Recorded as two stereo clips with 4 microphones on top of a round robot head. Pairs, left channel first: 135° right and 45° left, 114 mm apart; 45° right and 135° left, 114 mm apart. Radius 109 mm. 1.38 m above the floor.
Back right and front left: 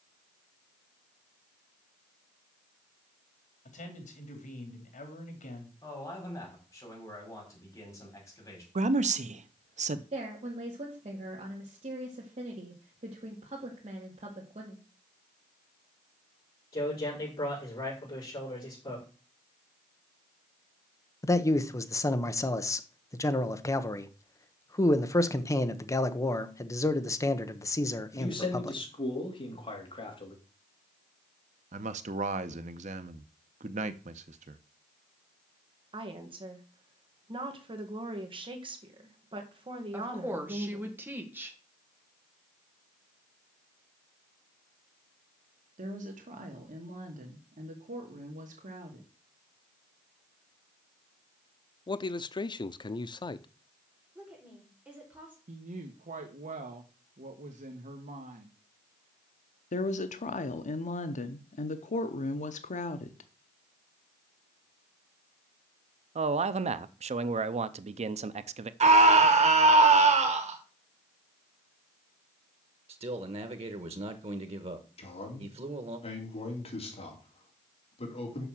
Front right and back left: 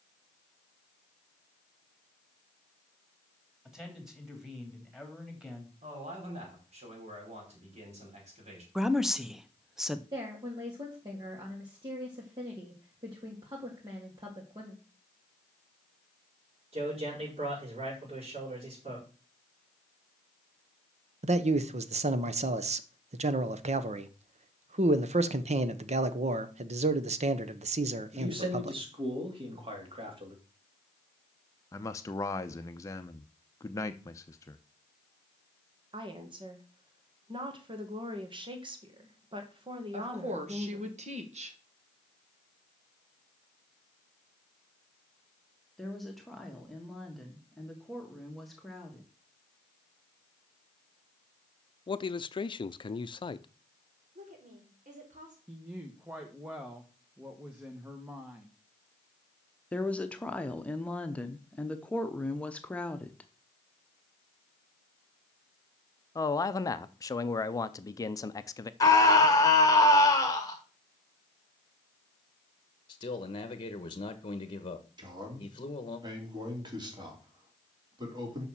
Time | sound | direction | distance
3.6 | a man speaking | 140° right | 3 m
5.8 | a man speaking | 160° left | 5.5 m
8.8 | a woman speaking | 50° left | 0.9 m
10.1 | a woman speaking | 80° left | 2 m
16.7 | a man speaking | 170° left | 5.5 m
21.2 | a man speaking | 160° left | 0.9 m
28.1 | a man speaking | straight behind | 3 m
31.7 | a man speaking | 20° left | 0.6 m
35.9 | a woman speaking | 90° left | 1.9 m
39.9 | a woman speaking | 120° left | 2 m
45.8 | a woman speaking | 45° left | 1.6 m
51.9 | a man speaking | 90° right | 0.6 m
54.1 | a woman speaking | 125° left | 4.5 m
55.5 | a woman speaking | 60° left | 1.1 m
59.7 | a woman speaking | 125° right | 0.8 m
66.2 | a man speaking | 15° left | 0.6 m
68.8 | a scream | 15° left | 1.3 m
72.9 | a man speaking | 5° left | 1.1 m
75.0 | a man speaking | 170° right | 3.5 m